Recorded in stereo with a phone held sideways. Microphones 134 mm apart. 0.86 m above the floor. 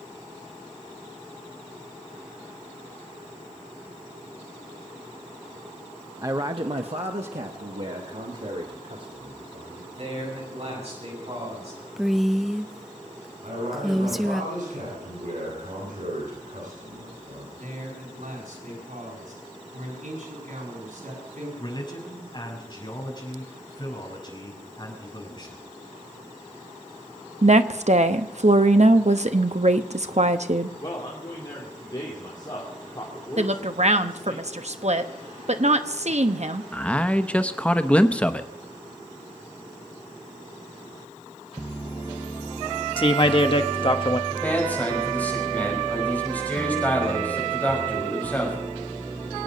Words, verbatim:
I arrived at my father's capital where, contrary to custom, there at last they paused. Breathe. I arrived Close at my your father's capital where, contrary to custom, there at last they paused, where an ancient gallows set think religion and geology, philology, and evolution. Next day, Florina was in great disquietude. Well, I'm going there in two days myself. They looked around for Mister Split, but not seeing him, I just caught a glimpse of it. See, my dear Dick, the doctor went. The bad sign for the sick man are these mysterious dialogues that the doctor would himself.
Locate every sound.
6.2 s a man speaking: 25° right (ahead or behind), 0.7 m; by 9.8 s 65° right (ahead or behind), 3 m
9.9 s a man speaking: 50° right (ahead or behind), 8 m
12.0 s a woman speaking: centre (ahead or behind), 0.7 m
13.4 s a man speaking: 85° right, 9.5 m
17.6 s a man speaking: 85° right, 5 m
21.6 s a man speaking: 35° left (ahead or behind), 5.5 m
27.4 s a woman speaking: 55° right (ahead or behind), 0.9 m
30.8 s a man speaking: 30° left (ahead or behind), 2.5 m
33.4 s a woman speaking: 55° right (ahead or behind), 1.0 m
36.7 s a man speaking: 10° left (ahead or behind), 0.9 m
43.0 s a man speaking: 40° left (ahead or behind), 1.3 m
44.3 s a man speaking: 10° left (ahead or behind), 5.5 m